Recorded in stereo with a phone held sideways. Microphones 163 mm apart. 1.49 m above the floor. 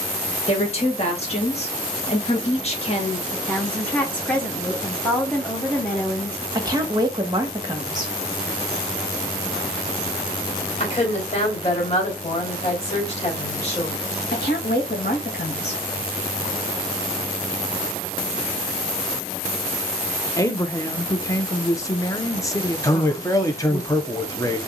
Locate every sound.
0.5 s a woman speaking: 40° left (ahead or behind), 1.9 m
3.3 s a woman speaking: 10° left (ahead or behind), 1.1 m
6.5 s a woman speaking: 25° right (ahead or behind), 1.5 m
10.8 s a woman speaking: 40° left (ahead or behind), 3.5 m
14.3 s a woman speaking: 85° left, 2.5 m
20.4 s a woman speaking: 20° left (ahead or behind), 0.9 m
22.8 s a man speaking: 20° left (ahead or behind), 1.3 m